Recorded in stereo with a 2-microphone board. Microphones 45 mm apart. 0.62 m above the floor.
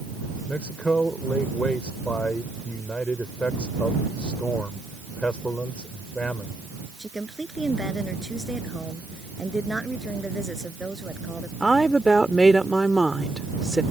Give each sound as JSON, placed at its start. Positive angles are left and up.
{"t": 0.5, "sound": "a man speaking", "side_deg": 25}
{"t": 7.0, "sound": "a woman speaking", "side_deg": -5}
{"t": 11.6, "sound": "a woman speaking", "side_deg": -5}